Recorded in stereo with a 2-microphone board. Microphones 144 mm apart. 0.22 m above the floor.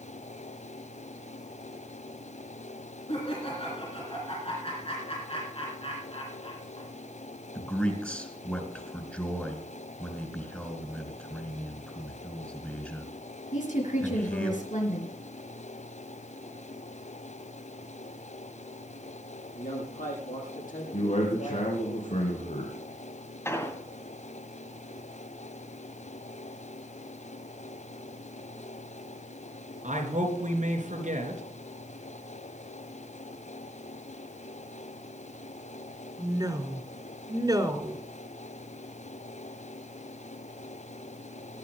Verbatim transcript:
The Greeks wept for joy when they beheld the Mediterranean from the hills of Asia. These two creatures were resplendent. The young pike walked the temple. You are the child of the friend of hers. I hope we may forget. No, no.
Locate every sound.
3.1 s laughter: 45° left (ahead or behind), 2.5 m
7.5 s a man speaking: 10° left (ahead or behind), 3 m
13.5 s a woman speaking: 65° left (ahead or behind), 4 m
19.5 s a man speaking: 80° left, 7.5 m
20.9 s a man speaking: 60° left (ahead or behind), 2.5 m
23.4 s an explosion: 20° left (ahead or behind), 2.0 m
29.8 s a man speaking: 65° right (ahead or behind), 3.5 m
36.2 s a woman speaking: 25° right (ahead or behind), 2 m